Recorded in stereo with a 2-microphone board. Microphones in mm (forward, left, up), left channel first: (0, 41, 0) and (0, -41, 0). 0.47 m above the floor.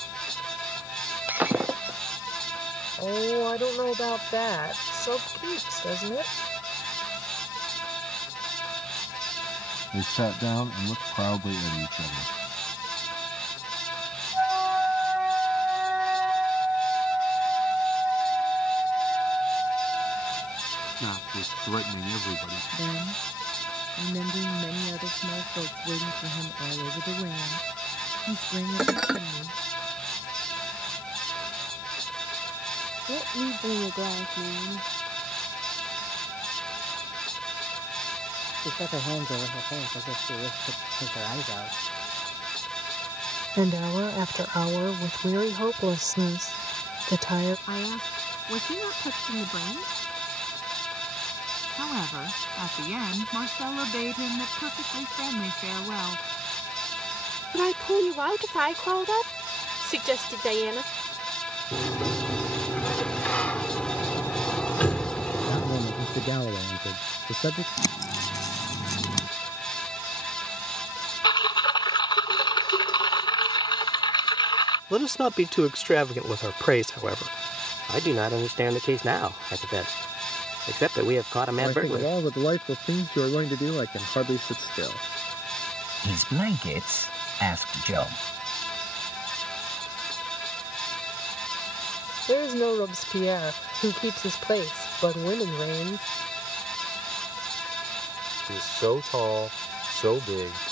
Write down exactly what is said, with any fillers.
Oh, I don't know about that. Soap keeps, doesn't it? They sat down and looked proudly at each other. Snap was threatening everybody. Then, remembering many other small folks waiting for him all over the land, he sprang up the chimney. Let me bring a glass, Moon. She stuck her hands over her face as if she wished to take her eyes out. And hour after hour, with weary hopelessness, the tired... I asked, was he not touched in the brain? However, at the end, Marcella bade him a perfectly friendly farewell. Would I pull you out if I crawled up? Suggested Diana. That moment, Mister Galloway entered. The subject... Let us not be too extravagant with our praise, however. I do not understand the case now, I confess. Except that we have caught a mad burglar. When I think of all the delightful things you are going to do, I can hardly sit still. His blankets? Asked Joe. There is no Robespierre who keeps his place, but women reigns. He is so tall, so big,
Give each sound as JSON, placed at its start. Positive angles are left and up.
{"t": 1.3, "sound": "breaking glass", "side_deg": -20}
{"t": 3.0, "sound": "a woman speaking", "side_deg": 45}
{"t": 9.9, "sound": "a man speaking", "side_deg": 65}
{"t": 14.3, "sound": "a flute", "side_deg": -10}
{"t": 21.0, "sound": "a man speaking", "side_deg": 70}
{"t": 22.7, "sound": "a woman speaking", "side_deg": -25}
{"t": 28.8, "sound": "dishes clattering", "side_deg": -5}
{"t": 33.1, "sound": "a woman speaking", "side_deg": -75}
{"t": 38.6, "sound": "a man speaking", "side_deg": 5}
{"t": 43.6, "sound": "a woman speaking", "side_deg": -50}
{"t": 47.7, "sound": "a woman speaking", "side_deg": 70}
{"t": 51.8, "sound": "a woman speaking", "side_deg": -10}
{"t": 57.5, "sound": "a woman speaking", "side_deg": -10}
{"t": 61.7, "sound": "a sliding door", "side_deg": 15}
{"t": 65.4, "sound": "a man speaking", "side_deg": 80}
{"t": 67.8, "sound": "a bird", "side_deg": 50}
{"t": 71.2, "sound": "typing on a keyboard", "side_deg": 65}
{"t": 74.9, "sound": "a man speaking", "side_deg": 5}
{"t": 77.9, "sound": "a man speaking", "side_deg": -30}
{"t": 81.6, "sound": "a man speaking", "side_deg": 70}
{"t": 86.0, "sound": "a man speaking", "side_deg": -30}
{"t": 92.3, "sound": "a woman speaking", "side_deg": 60}
{"t": 98.5, "sound": "a man speaking", "side_deg": -55}